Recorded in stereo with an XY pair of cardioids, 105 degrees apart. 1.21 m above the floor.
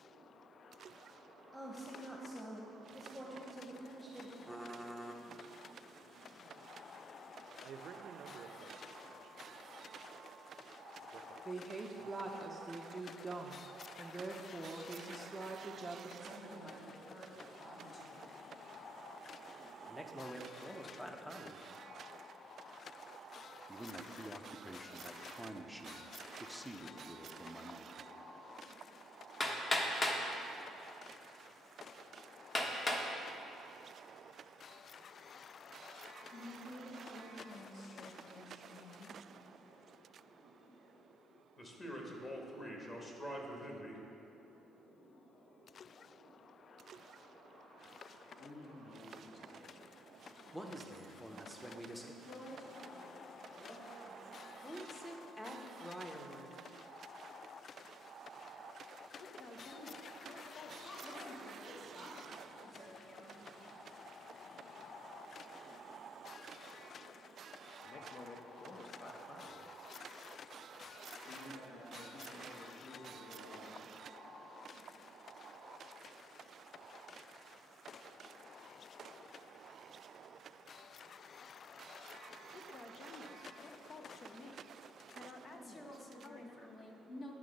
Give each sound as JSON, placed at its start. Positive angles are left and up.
{"t": 1.5, "sound": "a woman speaking", "azimuth_deg": 5, "distance_m": 1.1}
{"t": 4.5, "sound": "typing on a keyboard", "azimuth_deg": 0, "distance_m": 0.7}
{"t": 7.6, "sound": "a man speaking", "azimuth_deg": -60, "distance_m": 0.6}
{"t": 11.4, "sound": "a woman speaking", "azimuth_deg": -15, "distance_m": 0.6}
{"t": 16.2, "sound": "a woman speaking", "azimuth_deg": 35, "distance_m": 2.5}
{"t": 19.9, "sound": "a man speaking", "azimuth_deg": 15, "distance_m": 0.7}
{"t": 23.7, "sound": "a man speaking", "azimuth_deg": 0, "distance_m": 0.6}
{"t": 29.4, "sound": "hammering", "azimuth_deg": 30, "distance_m": 1.0}
{"t": 36.3, "sound": "a woman speaking", "azimuth_deg": 45, "distance_m": 1.2}
{"t": 41.6, "sound": "a man speaking", "azimuth_deg": 30, "distance_m": 1.5}
{"t": 48.2, "sound": "a man speaking", "azimuth_deg": 55, "distance_m": 1.4}
{"t": 50.5, "sound": "a man speaking", "azimuth_deg": 5, "distance_m": 0.8}
{"t": 52.2, "sound": "a woman speaking", "azimuth_deg": 35, "distance_m": 2.5}
{"t": 54.6, "sound": "a woman speaking", "azimuth_deg": 15, "distance_m": 0.9}
{"t": 59.2, "sound": "a woman speaking", "azimuth_deg": 50, "distance_m": 0.7}
{"t": 60.9, "sound": "a woman speaking", "azimuth_deg": 55, "distance_m": 1.5}
{"t": 67.8, "sound": "a man speaking", "azimuth_deg": 45, "distance_m": 0.8}
{"t": 71.3, "sound": "a man speaking", "azimuth_deg": 70, "distance_m": 1.4}
{"t": 82.5, "sound": "a woman speaking", "azimuth_deg": 45, "distance_m": 0.6}
{"t": 85.5, "sound": "a woman speaking", "azimuth_deg": 40, "distance_m": 1.1}